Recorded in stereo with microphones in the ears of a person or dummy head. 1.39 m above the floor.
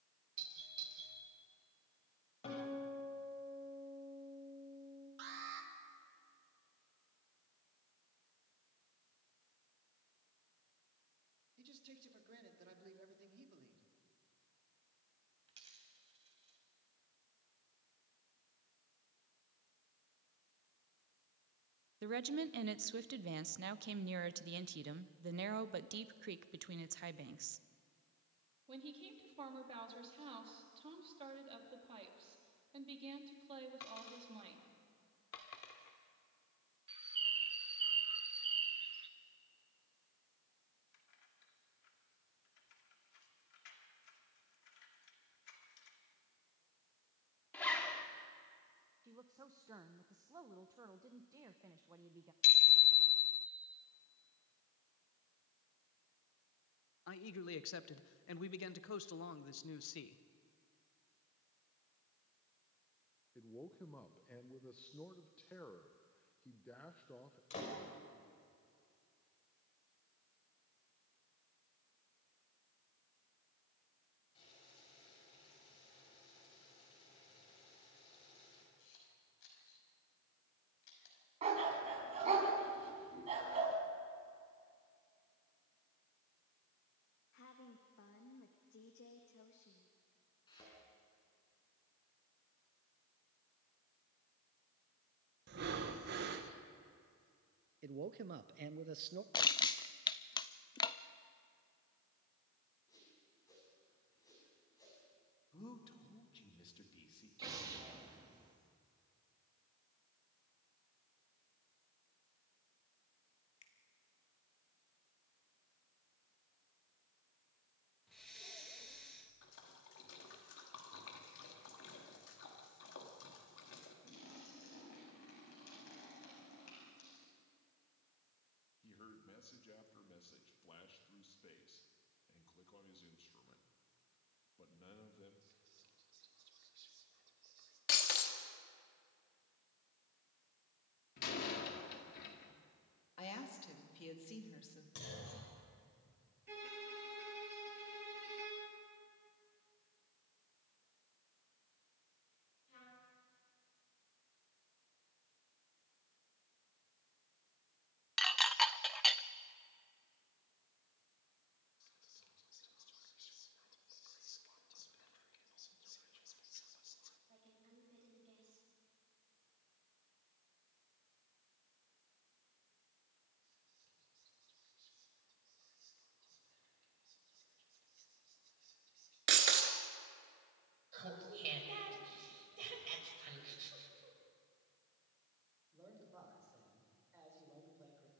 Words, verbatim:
He just takes it for granted that I believe everything he believes. The regiment and its swift advance now came nearer to the Antietam, the narrow but deep creek between its high banks. When he came to Farmer Bowser's house, Tom started up the pipes and began to play with all his might. He looked so stern that the slow little turtle didn't dare finish what he had begun. I eagerly accepted, and we began to coast along this new sea. It woke him up, and with a snort of terror, he dashed off. Having fun with D J Toshi. It woke him up, and with a snort... Who told you, Mister D C? He heard message after message flash through space and click on his instrument, but none of them... I asked him if he had seen her since... Like an unbidden guest. Oh, yeah, Dad. Dad, that's funny. Learn to buzz, then, as you like to play cricket.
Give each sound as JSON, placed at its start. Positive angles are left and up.
{"t": 0.4, "sound": "a doorbell", "side_deg": -45, "distance_m": 7.5}
{"t": 2.4, "sound": "a guitar", "side_deg": 35, "distance_m": 7.0}
{"t": 5.2, "sound": "an alarm", "side_deg": -70, "distance_m": 3.0}
{"t": 11.6, "sound": "a man speaking", "side_deg": -55, "distance_m": 2.5}
{"t": 15.5, "sound": "a dropped coin", "side_deg": -30, "distance_m": 2.0}
{"t": 22.0, "sound": "a woman speaking", "side_deg": -60, "distance_m": 0.7}
{"t": 28.7, "sound": "a woman speaking", "side_deg": -35, "distance_m": 3.0}
{"t": 33.8, "sound": "a dropped coin", "side_deg": 20, "distance_m": 1.0}
{"t": 36.9, "sound": "a bird", "side_deg": -25, "distance_m": 0.8}
{"t": 40.9, "sound": "keys jangling", "side_deg": 65, "distance_m": 2.0}
{"t": 47.5, "sound": "a zipper", "side_deg": 10, "distance_m": 2.5}
{"t": 49.0, "sound": "a woman speaking", "side_deg": -20, "distance_m": 0.7}
{"t": 52.4, "sound": "a bicycle bell", "side_deg": 75, "distance_m": 3.0}
{"t": 57.1, "sound": "a man speaking", "side_deg": 80, "distance_m": 0.9}
{"t": 63.4, "sound": "a man speaking", "side_deg": 10, "distance_m": 0.8}
{"t": 67.5, "sound": "a door slam", "side_deg": 40, "distance_m": 5.5}
{"t": 74.3, "sound": "boiling", "side_deg": 35, "distance_m": 7.5}
{"t": 78.8, "sound": "a camera shutter", "side_deg": 80, "distance_m": 5.5}
{"t": 81.4, "sound": "a dog barking", "side_deg": -35, "distance_m": 4.5}
{"t": 87.3, "sound": "a woman speaking", "side_deg": 65, "distance_m": 1.7}
{"t": 90.5, "sound": "a thud", "side_deg": 30, "distance_m": 7.5}
{"t": 95.5, "sound": "breathing", "side_deg": -60, "distance_m": 1.5}
{"t": 97.8, "sound": "a man speaking", "side_deg": -50, "distance_m": 0.5}
{"t": 99.3, "sound": "crushing", "side_deg": 25, "distance_m": 0.6}
{"t": 102.9, "sound": "a whoosh", "side_deg": 20, "distance_m": 8.0}
{"t": 105.5, "sound": "a man speaking", "side_deg": 30, "distance_m": 2.5}
{"t": 107.4, "sound": "an explosion", "side_deg": -20, "distance_m": 2.5}
{"t": 113.6, "sound": "a finger snap", "side_deg": 35, "distance_m": 1.6}
{"t": 118.1, "sound": "breathing", "side_deg": 0, "distance_m": 1.7}
{"t": 119.4, "sound": "a splash", "side_deg": 80, "distance_m": 3.0}
{"t": 124.0, "sound": "a splash", "side_deg": 55, "distance_m": 8.0}
{"t": 128.8, "sound": "a man speaking", "side_deg": 35, "distance_m": 1.8}
{"t": 135.4, "sound": "whispering", "side_deg": -60, "distance_m": 3.5}
{"t": 137.9, "sound": "breaking glass", "side_deg": 55, "distance_m": 1.8}
{"t": 141.2, "sound": "a door slam", "side_deg": 55, "distance_m": 2.0}
{"t": 143.2, "sound": "a woman speaking", "side_deg": 40, "distance_m": 2.5}
{"t": 144.9, "sound": "a clunk", "side_deg": 70, "distance_m": 6.5}
{"t": 146.5, "sound": "a violin", "side_deg": -10, "distance_m": 4.5}
{"t": 152.7, "sound": "a trumpet", "side_deg": 50, "distance_m": 8.0}
{"t": 158.2, "sound": "dishes clattering", "side_deg": 5, "distance_m": 0.6}
{"t": 161.8, "sound": "whispering", "side_deg": 80, "distance_m": 2.5}
{"t": 167.3, "sound": "a woman speaking", "side_deg": -40, "distance_m": 8.0}
{"t": 173.4, "sound": "whispering", "side_deg": -50, "distance_m": 9.0}
{"t": 179.3, "sound": "breaking glass", "side_deg": -30, "distance_m": 1.5}
{"t": 180.9, "sound": "laughter", "side_deg": -45, "distance_m": 6.0}
{"t": 185.7, "sound": "a man speaking", "side_deg": -10, "distance_m": 6.5}